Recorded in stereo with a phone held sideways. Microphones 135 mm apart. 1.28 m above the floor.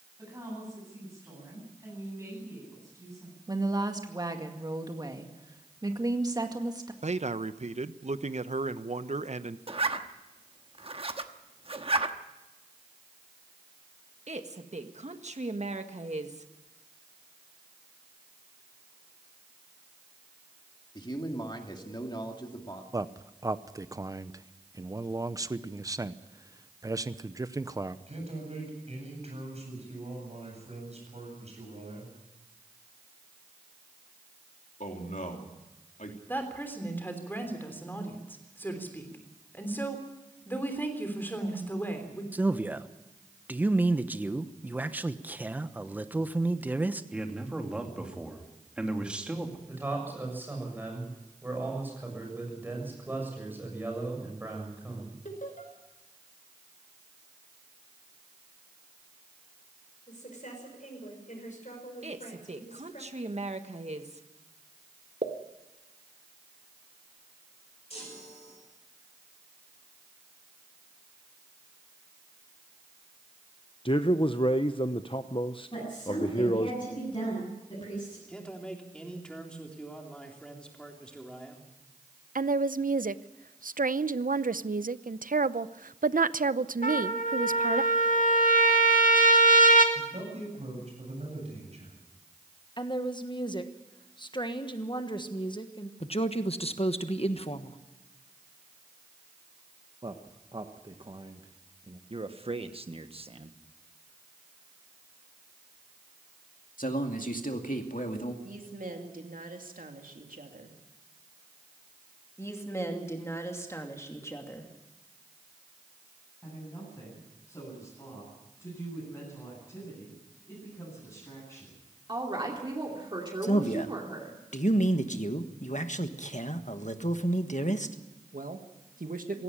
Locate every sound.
0.2 s a woman speaking: 20° right (ahead or behind), 9 m
3.5 s a woman speaking: 30° right (ahead or behind), 2 m
7.0 s a man speaking: 55° right (ahead or behind), 0.8 m
9.7 s a zipper: 40° right (ahead or behind), 1.1 m
14.3 s a woman speaking: 55° right (ahead or behind), 1.6 m
20.9 s a man speaking: 35° left (ahead or behind), 2 m
22.9 s a man speaking: 25° right (ahead or behind), 0.8 m
28.1 s a man speaking: 50° right (ahead or behind), 8.5 m
34.8 s a man speaking: 70° left (ahead or behind), 3 m
36.3 s a woman speaking: 15° left (ahead or behind), 3.5 m
42.3 s a man speaking: 15° right (ahead or behind), 1.0 m
47.1 s a man speaking: 10° right (ahead or behind), 3 m
49.7 s a man speaking: 15° right (ahead or behind), 7 m
55.2 s laughter: 70° left (ahead or behind), 6 m
60.1 s a woman speaking: 60° left (ahead or behind), 6 m
62.0 s a woman speaking: 50° right (ahead or behind), 1.5 m
65.2 s a pop: 55° right (ahead or behind), 1.4 m
67.9 s a chime: 45° left (ahead or behind), 9.5 m
73.8 s a man speaking: 40° left (ahead or behind), 0.6 m
75.7 s a woman speaking: 35° left (ahead or behind), 8.5 m
78.3 s a man speaking: 10° left (ahead or behind), 3.5 m
82.3 s a woman speaking: 80° right, 0.6 m
86.8 s a trumpet: 70° left (ahead or behind), 2 m
90.0 s a man speaking: 50° right (ahead or behind), 10 m
92.8 s a woman speaking: 35° left (ahead or behind), 1.4 m
96.0 s a woman speaking: 45° left (ahead or behind), 1.2 m
100.0 s a man speaking: 35° right (ahead or behind), 1.3 m
102.1 s a man speaking: 45° right (ahead or behind), 1.3 m
106.8 s a man speaking: 75° left (ahead or behind), 2.5 m
108.4 s a woman speaking: 80° right, 2.5 m
112.4 s a woman speaking: 20° left (ahead or behind), 2.5 m
116.4 s a man speaking: 20° left (ahead or behind), 9.5 m
122.1 s a woman speaking: 30° right (ahead or behind), 2.5 m
123.4 s a man speaking: 60° left (ahead or behind), 1.4 m
128.3 s a man speaking: 80° right, 1.6 m